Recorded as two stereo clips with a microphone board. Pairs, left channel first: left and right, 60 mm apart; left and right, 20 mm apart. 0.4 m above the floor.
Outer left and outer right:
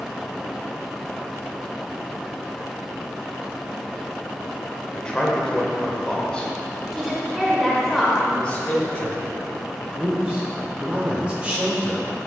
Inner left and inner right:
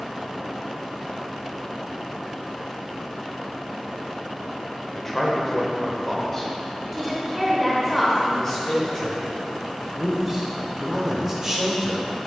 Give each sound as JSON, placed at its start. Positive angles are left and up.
{"t": 4.9, "sound": "a man speaking", "side_deg": 15, "distance_m": 1.2}
{"t": 6.9, "sound": "a woman speaking", "side_deg": 5, "distance_m": 1.3}
{"t": 8.4, "sound": "a man speaking", "side_deg": 20, "distance_m": 1.2}
{"t": 10.0, "sound": "a man speaking", "side_deg": -20, "distance_m": 1.2}